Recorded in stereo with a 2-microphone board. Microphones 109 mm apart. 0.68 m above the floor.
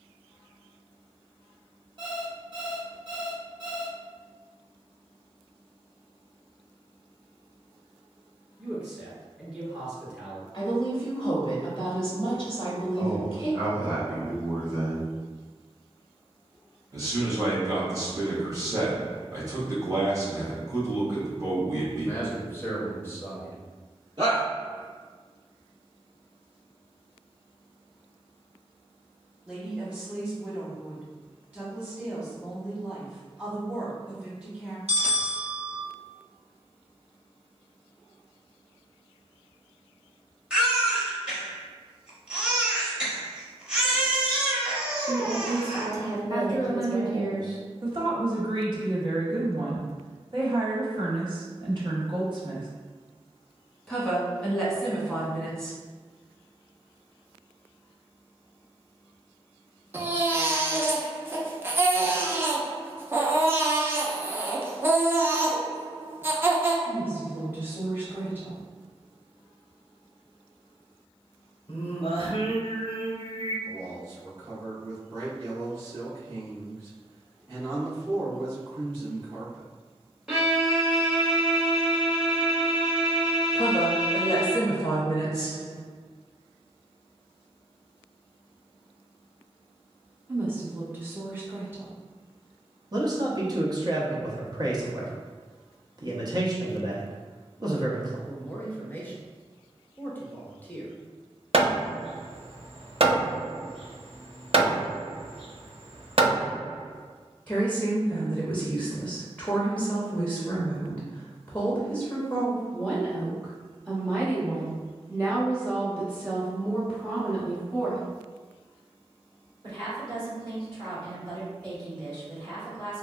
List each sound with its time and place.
2.0 s an alarm clock: 45° right (ahead or behind), 1.1 m
8.6 s a man speaking: 10° right (ahead or behind), 1.7 m
10.5 s a woman speaking: 45° left (ahead or behind), 0.7 m
13.0 s a man speaking: 45° right (ahead or behind), 1.5 m
16.9 s a man speaking: 30° right (ahead or behind), 1.5 m
22.0 s a man speaking: 20° left (ahead or behind), 0.8 m
24.2 s a shout: 50° right (ahead or behind), 1.4 m
29.5 s a woman speaking: 15° right (ahead or behind), 1.9 m
34.9 s a bell: 70° right (ahead or behind), 1.0 m
40.5 s a baby crying: 10° right (ahead or behind), 1.0 m
45.0 s a woman speaking: 30° right (ahead or behind), 0.8 m
46.3 s a woman speaking: 40° right (ahead or behind), 1.3 m
47.8 s a woman speaking: 50° right (ahead or behind), 1.2 m
53.9 s a woman speaking: 5° left (ahead or behind), 1.2 m
59.9 s a baby crying: 20° right (ahead or behind), 0.6 m
66.8 s a woman speaking: 15° right (ahead or behind), 1.3 m
71.7 s singing: 60° left (ahead or behind), 0.7 m
73.7 s a man speaking: 45° right (ahead or behind), 1.6 m
80.3 s a violin: 5° right (ahead or behind), 0.9 m
83.5 s a woman speaking: 35° left (ahead or behind), 0.6 m
90.3 s a woman speaking: 20° right (ahead or behind), 0.9 m
92.9 s a man speaking: 40° right (ahead or behind), 0.8 m
98.3 s a man speaking: 15° left (ahead or behind), 0.6 m
101.5 s hammering: 60° right (ahead or behind), 0.8 m
107.5 s a woman speaking: 15° left (ahead or behind), 0.7 m
112.7 s a woman speaking: 15° right (ahead or behind), 0.9 m
119.6 s a woman speaking: 40° right (ahead or behind), 1.8 m